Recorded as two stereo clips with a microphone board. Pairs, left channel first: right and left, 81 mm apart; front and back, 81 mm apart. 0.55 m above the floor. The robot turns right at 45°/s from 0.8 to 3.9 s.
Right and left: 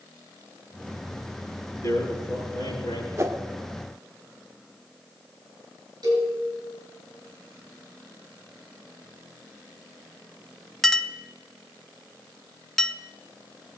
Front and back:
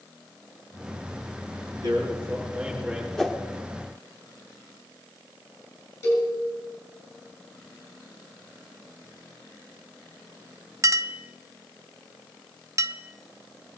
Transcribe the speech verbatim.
There are rain rain.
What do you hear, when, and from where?
1.8 s a man speaking: 145° right, 7.5 m; by 3.1 s 85° right, 7.5 m
3.2 s a whoosh: 85° left, 0.9 m; by 3.4 s 95° left, 0.9 m
6.0 s a cowbell: 50° left, 7.5 m
10.8 s a clink: 175° right, 0.6 m